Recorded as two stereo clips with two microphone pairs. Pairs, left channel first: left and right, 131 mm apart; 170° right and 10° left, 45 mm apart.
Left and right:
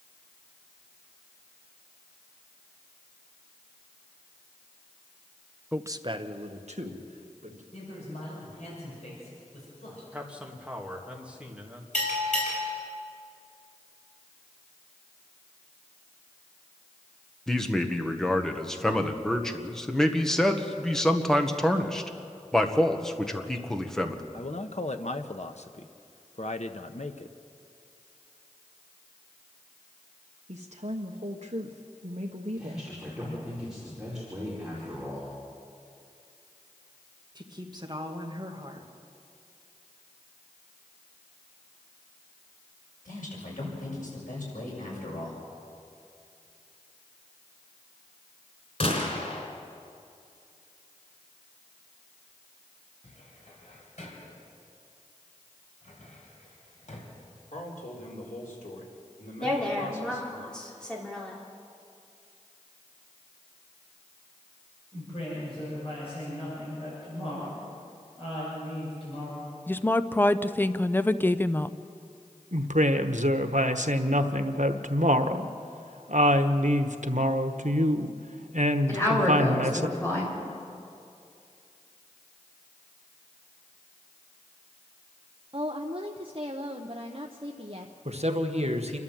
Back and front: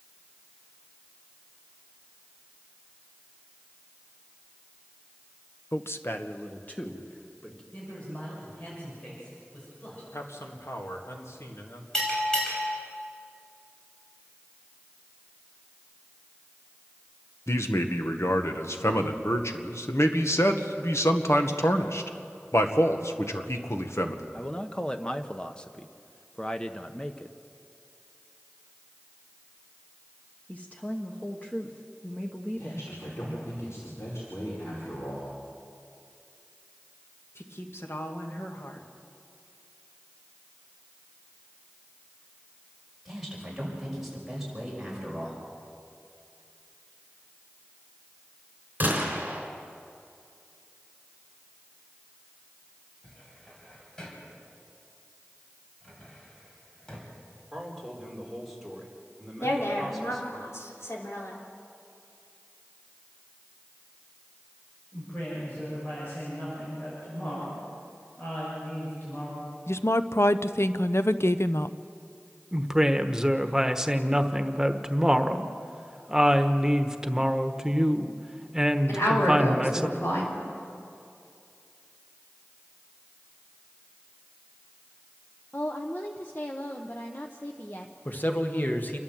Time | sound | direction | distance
5.7 | a man speaking | 170° right | 0.7 m
7.7 | a man speaking | 125° left | 6 m
10.1 | a man speaking | 170° right | 2.5 m
11.9 | a bell | 110° left | 5 m
17.5 | a man speaking | straight behind | 1.5 m
24.3 | a man speaking | 115° left | 1.0 m
30.5 | a woman speaking | 115° right | 1.2 m
32.6 | a man speaking | 170° right | 5 m
37.4 | a woman speaking | 145° right | 2.0 m
43.0 | a man speaking | 90° left | 7 m
48.8 | a gunshot | 55° left | 3.5 m
53.0 | a cupboard door | 115° left | 4 m
57.5 | a man speaking | 95° left | 4 m
59.4 | a woman speaking | 175° left | 4.5 m
64.9 | a woman speaking | 135° left | 7 m
69.7 | a woman speaking | 170° left | 0.6 m
72.5 | a woman speaking | 70° right | 1.1 m
78.9 | a woman speaking | 160° left | 6.5 m
85.5 | a woman speaking | 135° right | 1.0 m
88.0 | a man speaking | 125° right | 1.4 m